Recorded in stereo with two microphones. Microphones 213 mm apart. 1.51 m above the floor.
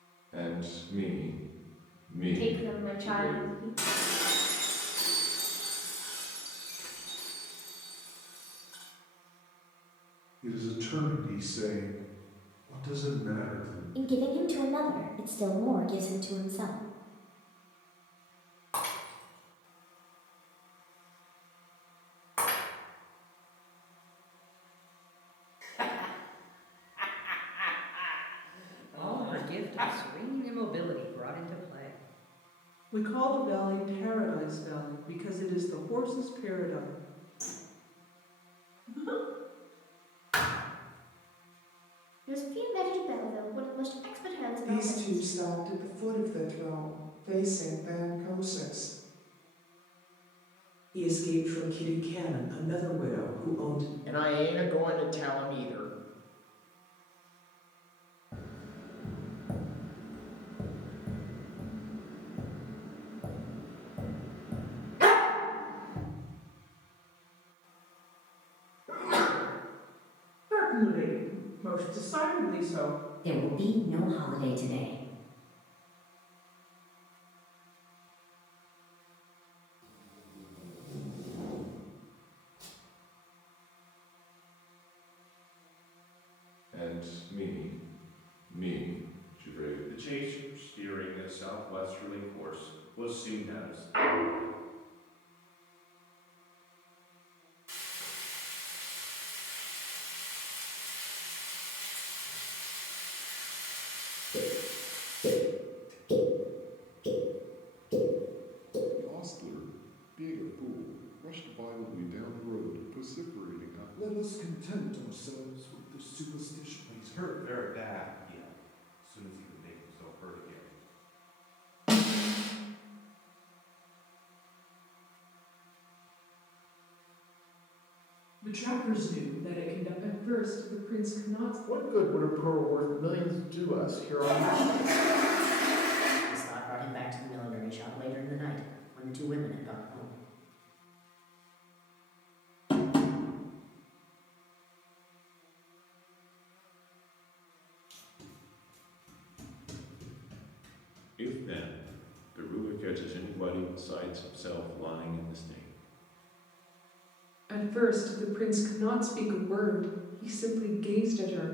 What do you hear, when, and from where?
0.3 s a man speaking: 55° right (ahead or behind), 1.3 m; by 3.4 s 85° right, 2.5 m
2.4 s a woman speaking: 40° left (ahead or behind), 1.0 m
3.8 s dishes clattering: 10° left (ahead or behind), 0.7 m
10.4 s a man speaking: 55° right (ahead or behind), 1.1 m
13.9 s a woman speaking: 25° right (ahead or behind), 0.7 m
18.7 s breaking glass: 10° left (ahead or behind), 1.3 m
25.6 s laughter: 15° left (ahead or behind), 0.8 m
29.0 s a man speaking: 50° right (ahead or behind), 0.5 m
32.9 s a woman speaking: 70° left (ahead or behind), 0.9 m
37.4 s a bird: 15° left (ahead or behind), 1.4 m
38.9 s a giggle: 10° right (ahead or behind), 1.4 m
40.3 s a thud: centre (ahead or behind), 1.1 m
42.3 s a woman speaking: 70° right (ahead or behind), 0.8 m
44.6 s a woman speaking: 75° right (ahead or behind), 2 m
50.9 s a woman speaking: 15° left (ahead or behind), 1.8 m
54.1 s a woman speaking: 70° left (ahead or behind), 0.7 m
58.3 s tapping: 10° left (ahead or behind), 0.9 m
65.0 s a dog barking: 60° right (ahead or behind), 2.0 m
68.9 s a sneeze: 35° left (ahead or behind), 1.3 m
70.5 s a woman speaking: 20° right (ahead or behind), 1.2 m
73.2 s a woman speaking: 70° left (ahead or behind), 1.5 m
79.8 s tape being pulled: 20° right (ahead or behind), 1.2 m
86.7 s a man speaking: 75° left (ahead or behind), 2 m
89.9 s a man speaking: 80° left, 0.8 m
93.9 s a clunk: 65° right (ahead or behind), 0.5 m
97.7 s frying: 15° right (ahead or behind), 1.7 m
104.3 s a pop: 40° left (ahead or behind), 1.8 m
109.0 s a man speaking: 45° right (ahead or behind), 0.6 m
114.0 s a man speaking: 40° left (ahead or behind), 0.6 m
116.9 s a man speaking: 60° left (ahead or behind), 1.5 m
121.9 s a snare drum: centre (ahead or behind), 1.0 m
128.4 s a woman speaking: 45° left (ahead or behind), 1.1 m
130.0 s a woman speaking: 75° right (ahead or behind), 1.2 m
131.7 s a man speaking: 40° left (ahead or behind), 0.8 m
134.2 s a toilet flushing: 45° right (ahead or behind), 1.2 m
136.3 s a man speaking: centre (ahead or behind), 1.2 m
142.7 s tapping: 25° left (ahead or behind), 0.5 m
147.9 s tape being pulled: 35° right (ahead or behind), 1.6 m
151.2 s a man speaking: 80° left, 0.7 m
157.5 s a woman speaking: 5° right (ahead or behind), 1.4 m